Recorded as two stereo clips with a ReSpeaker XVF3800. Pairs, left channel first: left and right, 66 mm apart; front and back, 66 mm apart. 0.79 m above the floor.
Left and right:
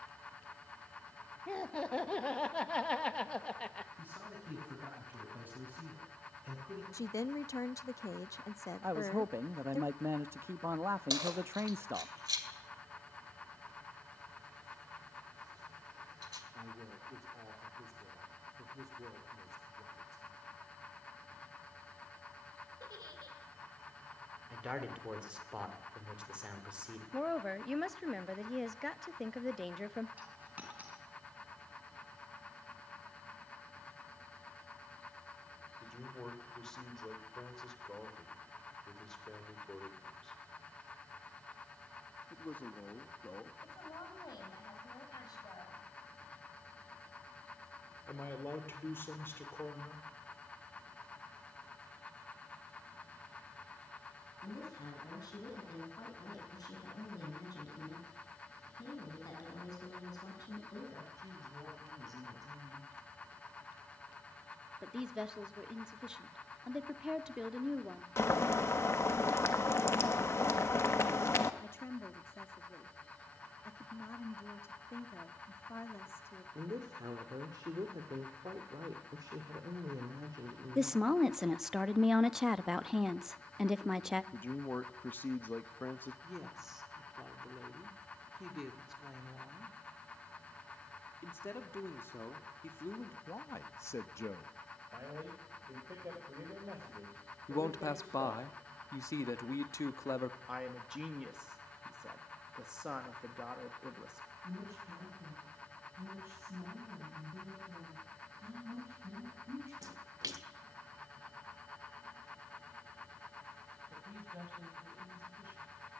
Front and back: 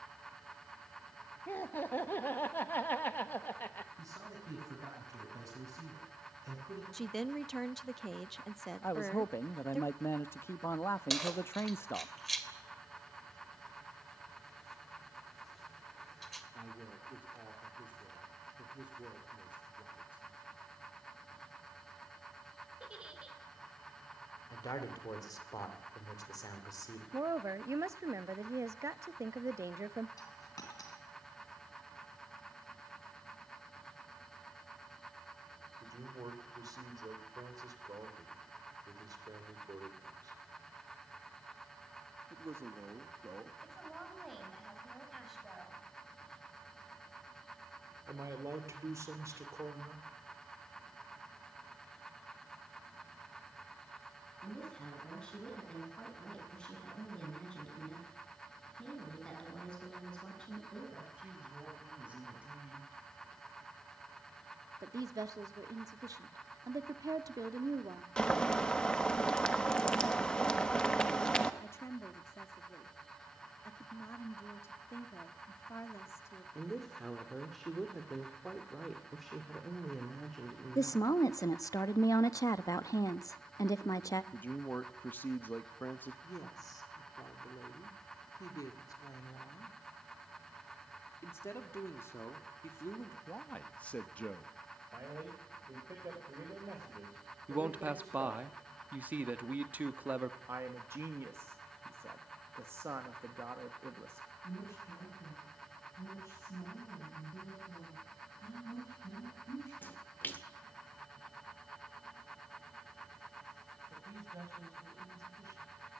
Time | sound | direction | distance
1.5 | laughter | 25° left | 1.1 m
4.0 | a man speaking | 150° right | 5.5 m
6.9 | a woman speaking | 85° left | 0.5 m
8.8 | a man speaking | 45° right | 0.6 m
11.1 | keys jangling | 90° right | 2 m
16.5 | a man speaking | 115° right | 2 m
22.8 | a giggle | 110° right | 2.5 m
24.5 | a man speaking | 15° right | 3 m
27.1 | a woman speaking | straight behind | 0.7 m
30.2 | a dropped coin | 25° right | 3.5 m
35.8 | a man speaking | 170° left | 3 m
42.3 | a man speaking | 150° left | 1.6 m
43.6 | a woman speaking | 90° left | 5.5 m
48.1 | a man speaking | 145° left | 2.5 m
54.4 | a woman speaking | 75° left | 8 m
61.2 | a woman speaking | 110° right | 5.5 m
64.8 | a woman speaking | 165° right | 1.3 m
68.2 | boiling | 70° left | 1.3 m
71.6 | a woman speaking | 40° left | 1.2 m
76.5 | a woman speaking | 90° right | 1.8 m
80.8 | a woman speaking | 5° right | 0.7 m
84.3 | a man speaking | 45° left | 1.0 m
86.2 | a woman speaking | 5° right | 2 m
91.2 | a man speaking | 40° left | 1.8 m
93.3 | a man speaking | 60° left | 0.8 m
94.9 | a man speaking | 135° right | 4 m
97.5 | a man speaking | 120° left | 1.0 m
100.5 | a man speaking | 165° right | 1.3 m
104.4 | a woman speaking | 30° right | 7 m
109.8 | a splash | 60° right | 1.6 m
113.9 | a woman speaking | 145° right | 4 m